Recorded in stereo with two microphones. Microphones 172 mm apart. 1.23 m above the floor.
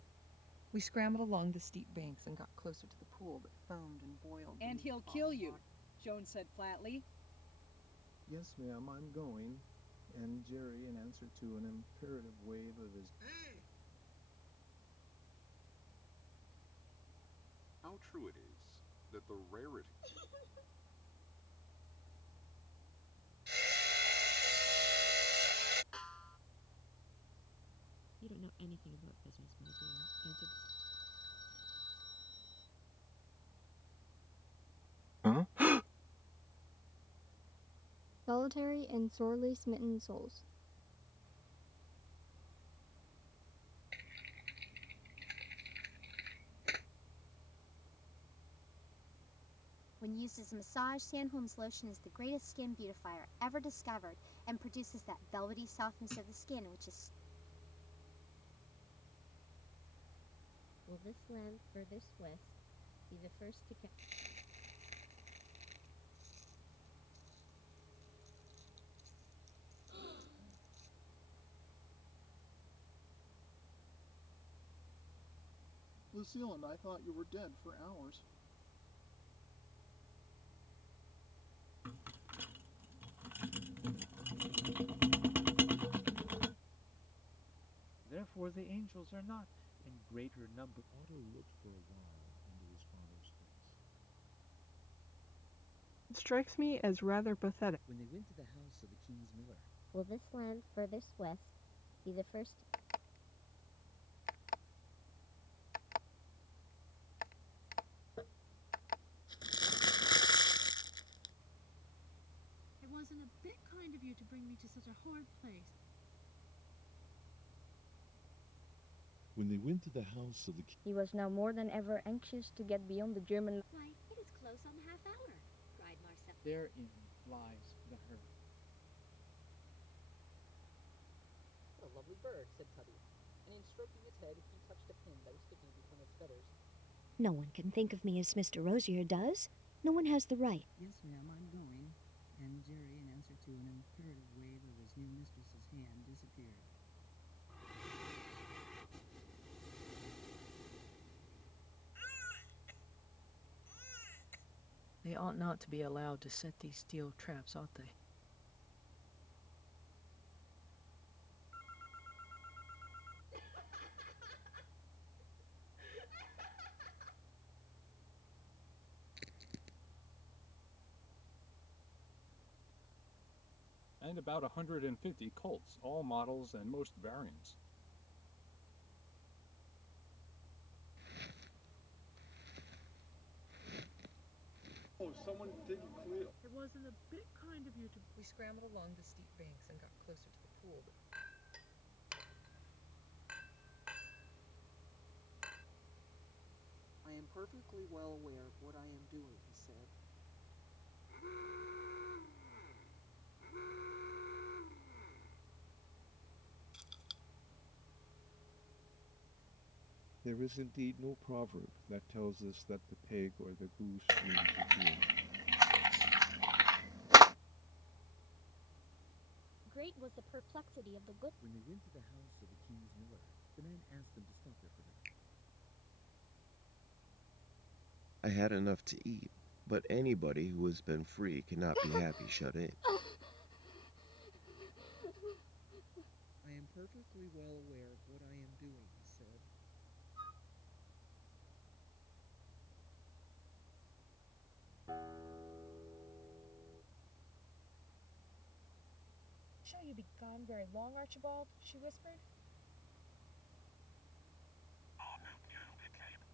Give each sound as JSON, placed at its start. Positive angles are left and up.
{"t": 0.7, "sound": "a woman speaking", "side_deg": -75}
{"t": 4.6, "sound": "a woman speaking", "side_deg": 55}
{"t": 8.3, "sound": "a man speaking", "side_deg": -30}
{"t": 13.2, "sound": "a shout", "side_deg": -60}
{"t": 17.8, "sound": "a man speaking", "side_deg": 0}
{"t": 20.0, "sound": "a giggle", "side_deg": 85}
{"t": 23.5, "sound": "hammering", "side_deg": -85}
{"t": 25.9, "sound": "a snare drum", "side_deg": 5}
{"t": 28.2, "sound": "a woman speaking", "side_deg": 35}
{"t": 29.6, "sound": "a phone ringing", "side_deg": 25}
{"t": 35.2, "sound": "breathing", "side_deg": -10}
{"t": 38.3, "sound": "a woman speaking", "side_deg": -25}
{"t": 43.9, "sound": "typing on a keyboard", "side_deg": -80}
{"t": 50.0, "sound": "a woman speaking", "side_deg": 20}
{"t": 56.1, "sound": "a thud", "side_deg": 5}
{"t": 60.9, "sound": "a woman speaking", "side_deg": 65}
{"t": 64.0, "sound": "a dropped coin", "side_deg": -45}
{"t": 69.9, "sound": "a gasp", "side_deg": -85}
{"t": 76.1, "sound": "a woman speaking", "side_deg": 30}
{"t": 81.8, "sound": "a rattle", "side_deg": -10}
{"t": 88.0, "sound": "a man speaking", "side_deg": 5}
{"t": 90.9, "sound": "a man speaking", "side_deg": -50}
{"t": 96.1, "sound": "a woman speaking", "side_deg": 15}
{"t": 97.9, "sound": "a man speaking", "side_deg": 0}
{"t": 99.9, "sound": "a woman speaking", "side_deg": 30}
{"t": 102.7, "sound": "an alarm clock", "side_deg": 60}
{"t": 108.2, "sound": "crumpling", "side_deg": 25}
{"t": 112.8, "sound": "a woman speaking", "side_deg": -75}
{"t": 119.4, "sound": "a man speaking", "side_deg": -50}
{"t": 120.8, "sound": "a woman speaking", "side_deg": -10}
{"t": 123.7, "sound": "a woman speaking", "side_deg": 80}
{"t": 126.4, "sound": "a man speaking", "side_deg": 60}
{"t": 131.8, "sound": "a man speaking", "side_deg": -30}
{"t": 137.2, "sound": "a woman speaking", "side_deg": -45}
{"t": 140.8, "sound": "a man speaking", "side_deg": 65}
{"t": 147.5, "sound": "breathing", "side_deg": 0}
{"t": 151.9, "sound": "a baby crying", "side_deg": 15}
{"t": 155.0, "sound": "a man speaking", "side_deg": 5}
{"t": 161.5, "sound": "a phone ringing", "side_deg": 15}
{"t": 163.3, "sound": "laughter", "side_deg": -65}
{"t": 169.2, "sound": "a crack", "side_deg": -80}
{"t": 174.0, "sound": "a man speaking", "side_deg": 35}
{"t": 181.0, "sound": "footsteps", "side_deg": -85}
{"t": 185.0, "sound": "a microwave", "side_deg": 5}
{"t": 186.4, "sound": "a woman speaking", "side_deg": -10}
{"t": 188.2, "sound": "a woman speaking", "side_deg": -80}
{"t": 191.1, "sound": "a clink", "side_deg": -5}
{"t": 197.0, "sound": "a woman speaking", "side_deg": -25}
{"t": 201.1, "sound": "an alarm", "side_deg": 85}
{"t": 206.7, "sound": "keys jangling", "side_deg": -5}
{"t": 210.2, "sound": "a man speaking", "side_deg": -45}
{"t": 214.1, "sound": "typing on a keyboard", "side_deg": -20}
{"t": 219.7, "sound": "a woman speaking", "side_deg": -30}
{"t": 221.4, "sound": "a man speaking", "side_deg": -10}
{"t": 225.1, "sound": "a finger snap", "side_deg": -55}
{"t": 228.2, "sound": "a man speaking", "side_deg": -85}
{"t": 231.8, "sound": "a gasp", "side_deg": 30}
{"t": 236.4, "sound": "a woman speaking", "side_deg": -70}
{"t": 240.2, "sound": "a flute", "side_deg": -25}
{"t": 244.9, "sound": "a guitar", "side_deg": -20}
{"t": 249.7, "sound": "a woman speaking", "side_deg": -50}
{"t": 255.0, "sound": "whispering", "side_deg": 15}